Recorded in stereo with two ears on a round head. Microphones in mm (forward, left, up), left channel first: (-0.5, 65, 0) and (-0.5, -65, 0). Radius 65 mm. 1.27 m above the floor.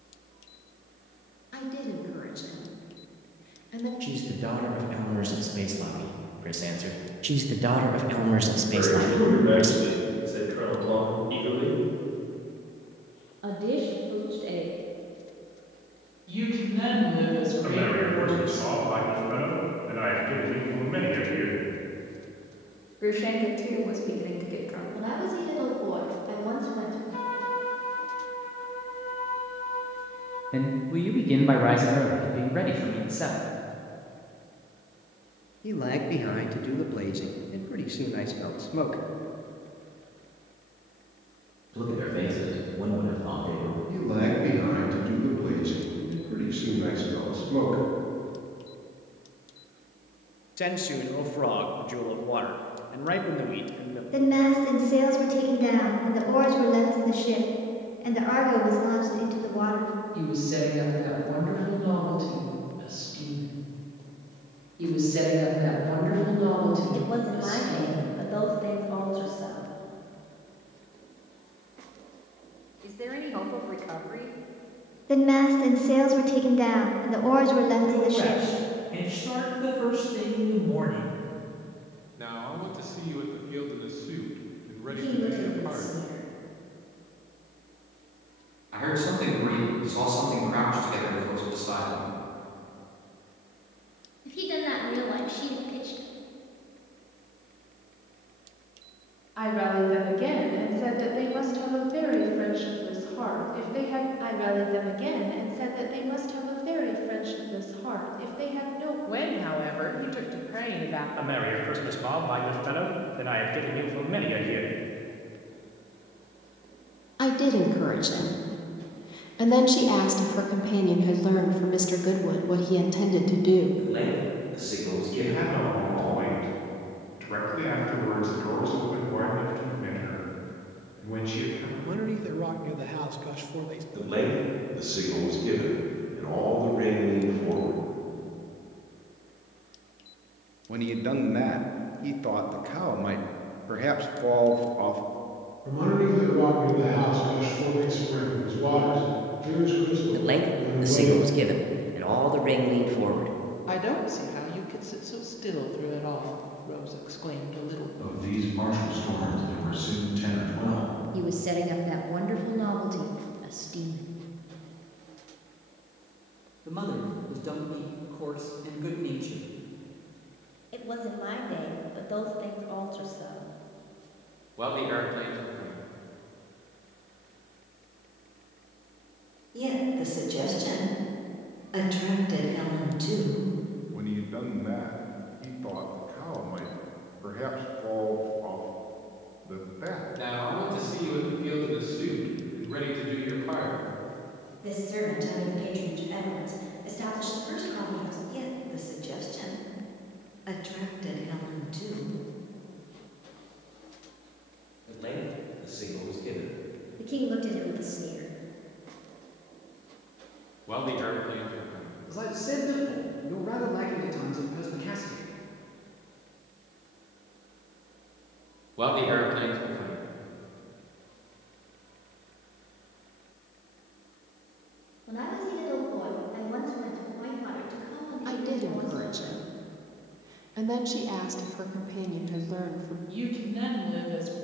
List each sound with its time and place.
1.5 s a woman speaking: 70° left (ahead or behind), 1.0 m
4.0 s a man speaking: 55° right (ahead or behind), 0.8 m
7.2 s a man speaking: 50° right (ahead or behind), 0.7 m
8.7 s a man speaking: 75° right (ahead or behind), 2.5 m
13.4 s a woman speaking: 70° right (ahead or behind), 0.6 m
16.3 s a woman speaking: 25° right (ahead or behind), 2.5 m
17.6 s a man speaking: 5° right (ahead or behind), 1.5 m
23.0 s a woman speaking: 20° left (ahead or behind), 1.2 m
24.9 s a woman speaking: 45° right (ahead or behind), 1.3 m
27.1 s a trumpet: 45° left (ahead or behind), 0.7 m
30.5 s a man speaking: 10° left (ahead or behind), 0.6 m
35.6 s a man speaking: 65° left (ahead or behind), 0.6 m
41.7 s a man speaking: 30° right (ahead or behind), 1.3 m
43.9 s a man speaking: 75° right (ahead or behind), 1.9 m
50.6 s a man speaking: 65° left (ahead or behind), 0.5 m
54.1 s a woman speaking: 55° left (ahead or behind), 1.0 m
60.1 s a woman speaking: 70° right (ahead or behind), 2.5 m
64.8 s a woman speaking: 65° right (ahead or behind), 2.5 m
66.9 s a woman speaking: 25° left (ahead or behind), 1.2 m
72.8 s a woman speaking: 15° right (ahead or behind), 0.8 m
75.1 s a woman speaking: 5° left (ahead or behind), 0.7 m
77.8 s a man speaking: centre (ahead or behind), 1.3 m
82.2 s a man speaking: 20° right (ahead or behind), 0.9 m
84.9 s a woman speaking: 60° right (ahead or behind), 2.5 m
88.7 s a man speaking: 60° right (ahead or behind), 2.5 m
94.2 s a woman speaking: 60° left (ahead or behind), 1.2 m
99.4 s a woman speaking: centre (ahead or behind), 1.9 m
104.2 s a woman speaking: 45° right (ahead or behind), 0.9 m
109.1 s a woman speaking: 20° left (ahead or behind), 0.8 m
111.2 s a man speaking: 25° right (ahead or behind), 0.9 m
117.2 s a woman speaking: 30° left (ahead or behind), 0.6 m
123.8 s a man speaking: 75° right (ahead or behind), 1.6 m
125.1 s a man speaking: 50° left (ahead or behind), 2 m
131.8 s a man speaking: 60° right (ahead or behind), 0.5 m
133.9 s a man speaking: 25° right (ahead or behind), 1.7 m
140.7 s a man speaking: 60° right (ahead or behind), 0.6 m
145.7 s a man speaking: 75° right (ahead or behind), 1.5 m
150.1 s a man speaking: 60° right (ahead or behind), 0.7 m
153.7 s a woman speaking: 45° left (ahead or behind), 0.7 m
158.0 s a man speaking: 45° left (ahead or behind), 3 m
161.1 s a woman speaking: 55° right (ahead or behind), 0.6 m
166.7 s a man speaking: 20° right (ahead or behind), 1.3 m
170.7 s a woman speaking: 40° left (ahead or behind), 0.8 m
174.6 s a man speaking: 20° right (ahead or behind), 1.2 m
179.5 s a woman speaking: 30° right (ahead or behind), 1.7 m
183.9 s a man speaking: 15° right (ahead or behind), 1.0 m
190.2 s a man speaking: 10° right (ahead or behind), 2.5 m
194.6 s a woman speaking: 70° right (ahead or behind), 2.5 m
198.3 s a woman speaking: 5° left (ahead or behind), 1.5 m
204.9 s a man speaking: 75° left (ahead or behind), 1.7 m
207.0 s a woman speaking: 55° right (ahead or behind), 1.4 m
210.7 s a man speaking: 15° left (ahead or behind), 0.9 m
212.1 s a man speaking: 25° left (ahead or behind), 0.7 m
218.8 s a man speaking: 35° right (ahead or behind), 1.0 m
225.1 s a woman speaking: 70° left (ahead or behind), 1.1 m
228.2 s a woman speaking: 25° right (ahead or behind), 0.5 m
233.1 s a woman speaking: 40° right (ahead or behind), 1.2 m